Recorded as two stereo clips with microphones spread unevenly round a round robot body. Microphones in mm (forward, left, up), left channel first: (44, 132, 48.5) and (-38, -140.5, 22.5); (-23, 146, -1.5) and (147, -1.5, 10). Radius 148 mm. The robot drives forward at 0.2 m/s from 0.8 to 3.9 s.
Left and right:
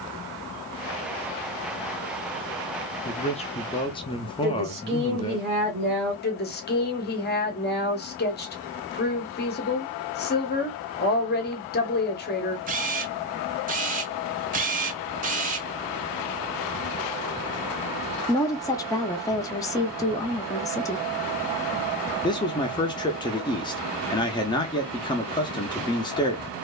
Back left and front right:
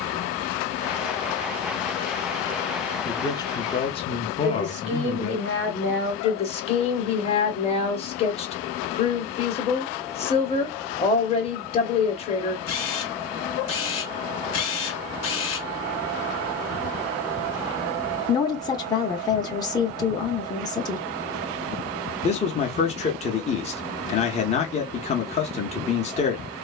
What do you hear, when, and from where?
3.0 s a man speaking: 95° left, 0.6 m; by 5.4 s 135° left, 0.6 m
4.4 s a woman speaking: 100° right, 1.4 m
6.2 s a woman speaking: 105° left, 1.2 m
12.7 s a camera shutter: 170° right, 0.6 m
18.3 s a woman speaking: 145° left, 0.7 m
22.2 s a man speaking: 145° left, 0.6 m